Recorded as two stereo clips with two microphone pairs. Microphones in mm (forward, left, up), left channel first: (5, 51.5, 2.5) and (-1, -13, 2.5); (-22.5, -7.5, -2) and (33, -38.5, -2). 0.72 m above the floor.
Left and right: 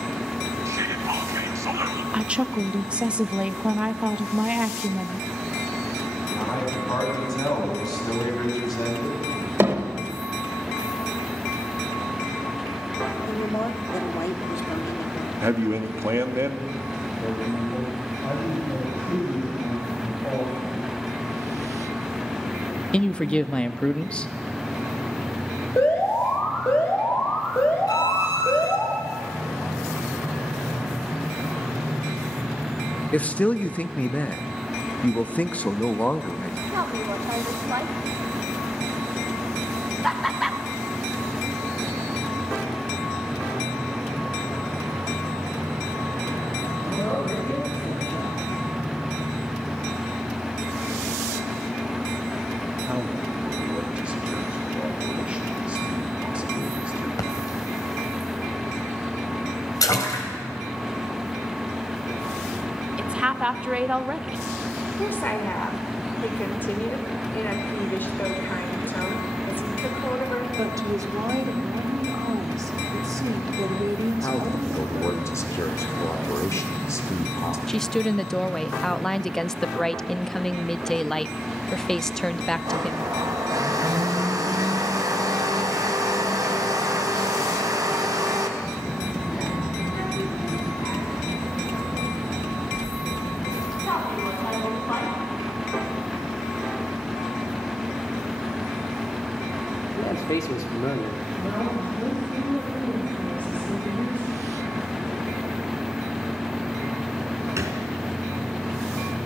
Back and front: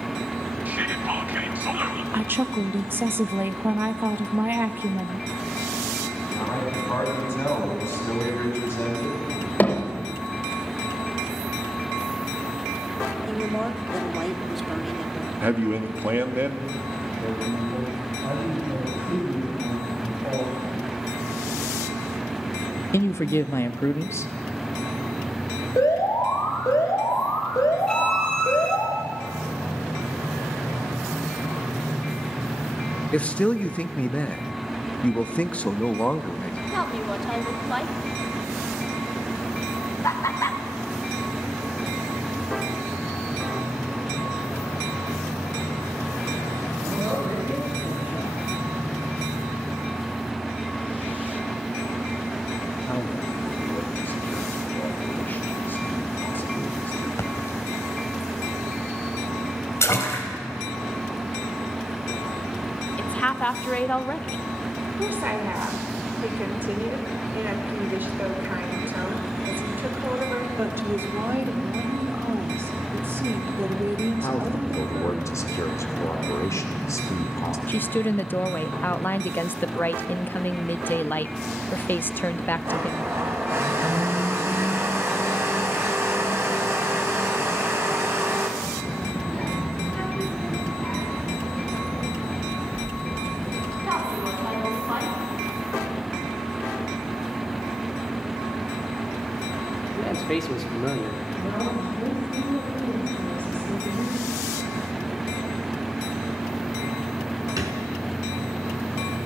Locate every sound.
0.7 s whispering: 85° right, 0.8 m
2.1 s a woman speaking: 35° right, 0.8 m
6.2 s a man speaking: 100° left, 6.5 m
9.6 s hammering: 145° right, 1.8 m
13.3 s a woman speaking: 60° left, 1.5 m
15.4 s a man speaking: 70° right, 1.3 m
17.2 s a man speaking: 25° left, 4.5 m
22.9 s a man speaking: 150° left, 0.7 m
25.8 s an alarm: 130° left, 5 m
27.9 s a violin: 75° left, 3.5 m
33.1 s a man speaking: 115° left, 0.6 m
36.7 s a woman speaking: 120° right, 1.8 m
40.0 s laughter: 175° left, 1.1 m
46.8 s a man speaking: 35° left, 8 m
52.9 s a man speaking: 160° right, 1.6 m
57.2 s a splash: 105° left, 3.5 m
63.0 s a woman speaking: 155° right, 0.8 m
65.0 s a woman speaking: 30° left, 2.5 m
70.6 s a woman speaking: 75° right, 2 m
74.2 s a man speaking: 120° left, 2 m
77.7 s a woman speaking: 160° left, 0.5 m
82.7 s a blender: 75° right, 3 m
88.6 s a child speaking: 80° left, 7.5 m
93.8 s a woman speaking: 30° left, 6 m
99.9 s a man speaking: 65° left, 1.3 m
101.3 s a woman speaking: 20° left, 10 m
107.6 s a thud: 50° right, 3 m